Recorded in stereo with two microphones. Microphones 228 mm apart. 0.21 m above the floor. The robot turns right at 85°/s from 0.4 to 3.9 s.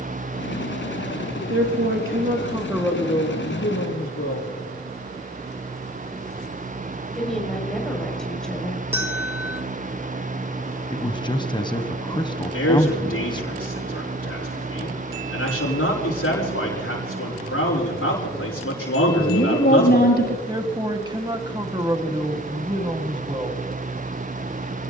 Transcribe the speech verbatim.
Therefore I cannot conquer Ruggedo even on his will. Vinny and I never write to each other. It was just as if a crystal Dares are dangerous, since our catastrophe, and I shall not be satisfied to have this one prowling about the place much longer without muzzle. Therefore I cannot conquer Ruggedo even on his will.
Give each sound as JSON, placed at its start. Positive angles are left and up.
{"t": 1.5, "sound": "a man speaking", "azimuth_deg": -115, "distance_m": 3.5}
{"t": 7.2, "sound": "a woman speaking", "side_deg": 0, "distance_m": 6.0}
{"t": 8.9, "sound": "a bell", "side_deg": -10, "distance_m": 3.0}
{"t": 10.9, "sound": "a man speaking", "side_deg": 20, "distance_m": 1.1}
{"t": 12.5, "sound": "a man speaking", "side_deg": 80, "distance_m": 6.0}
{"t": 19.1, "sound": "a woman speaking", "side_deg": 45, "distance_m": 8.5}
{"t": 20.5, "sound": "a man speaking", "side_deg": -20, "distance_m": 1.2}